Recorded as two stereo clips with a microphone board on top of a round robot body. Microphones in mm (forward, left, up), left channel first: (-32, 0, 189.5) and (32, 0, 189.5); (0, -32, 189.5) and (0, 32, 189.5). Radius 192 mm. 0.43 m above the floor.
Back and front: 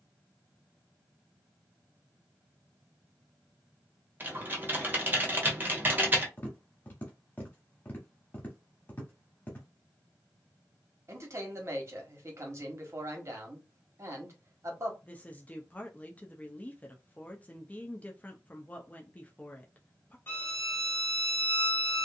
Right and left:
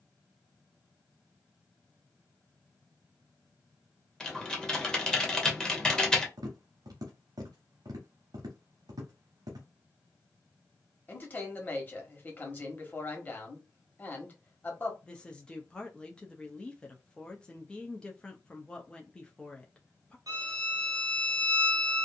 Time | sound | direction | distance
4.2 | typing on a keyboard | 20° right | 1.2 m
6.4 | tapping | 115° left | 0.6 m
11.1 | a man speaking | 35° right | 1.3 m
15.0 | a woman speaking | 150° right | 0.8 m
20.3 | a violin | 125° left | 0.6 m